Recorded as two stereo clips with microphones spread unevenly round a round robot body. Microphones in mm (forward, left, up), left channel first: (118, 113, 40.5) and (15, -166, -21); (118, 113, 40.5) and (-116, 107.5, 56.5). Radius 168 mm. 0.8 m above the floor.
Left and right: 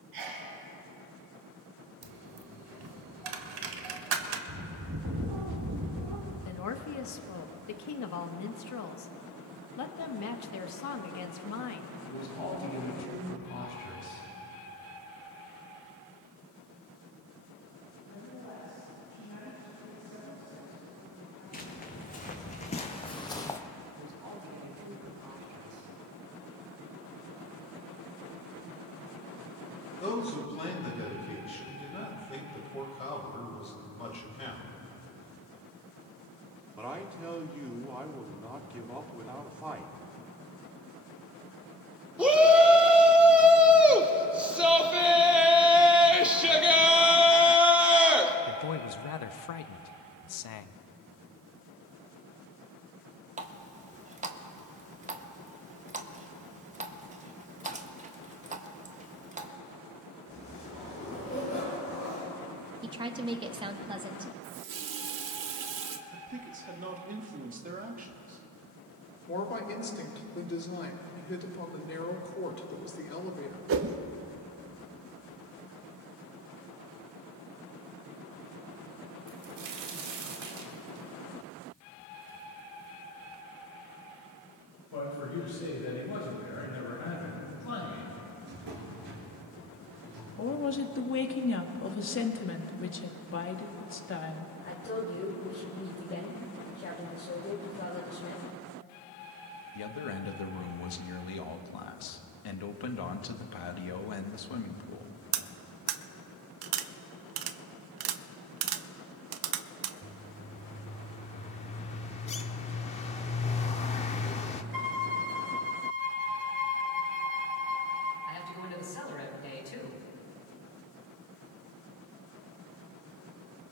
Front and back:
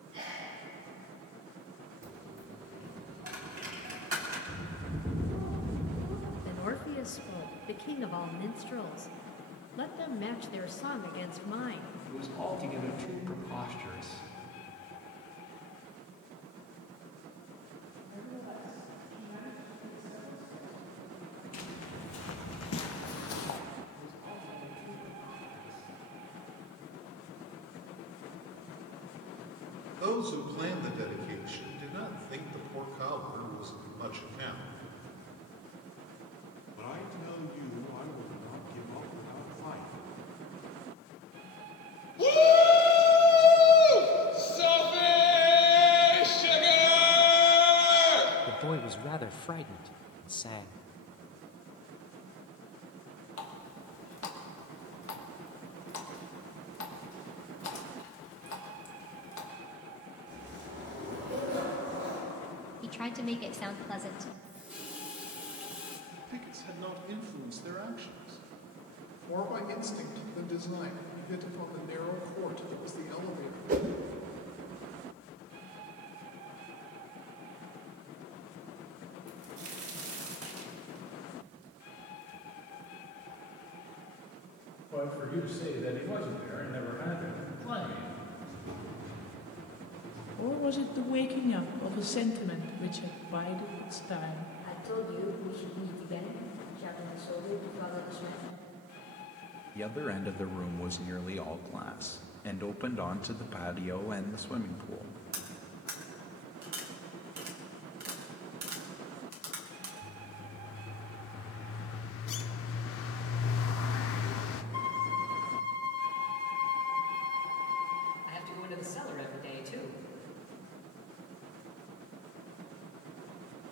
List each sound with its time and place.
0.1 s a sneeze: 110° right, 5.5 m
2.0 s a dropped coin: 110° right, 1.1 m
4.5 s a bird: 100° right, 2 m
6.5 s a woman speaking: 35° left, 1.1 m
12.1 s a man speaking: 90° left, 3.5 m
18.1 s a woman speaking: 125° left, 5.5 m
21.5 s footsteps: 10° left, 3 m; by 23.6 s straight ahead, 1.2 m
23.9 s a man speaking: 135° right, 2.5 m
30.0 s a man speaking: 145° left, 2 m
36.8 s a man speaking: 30° right, 1.8 m
42.2 s a shout: 35° right, 1.4 m
48.5 s a man speaking: 65° left, 0.5 m
53.4 s a running tap: 45° right, 1.0 m
60.3 s a zipper: 145° left, 6.5 m
62.8 s a woman speaking: 80° right, 0.9 m
64.4 s a running tap: 90° right, 1.0 m
66.1 s a man speaking: 145° right, 1.1 m
69.3 s a woman speaking: 10° left, 2 m
73.7 s a whoosh: 125° right, 0.7 m
79.3 s a crack: 140° right, 1.6 m
84.9 s a man speaking: 80° left, 4 m
88.4 s a drawer: 130° right, 5.5 m
90.4 s a woman speaking: 20° left, 1.4 m
94.6 s a woman speaking: 15° left, 3.5 m
99.8 s a man speaking: 80° left, 1.0 m
105.3 s cutlery clinking: 115° right, 0.5 m
110.0 s a bird: 15° left, 0.5 m
114.7 s a violin: 25° right, 2.5 m
118.2 s a man speaking: 55° left, 3.5 m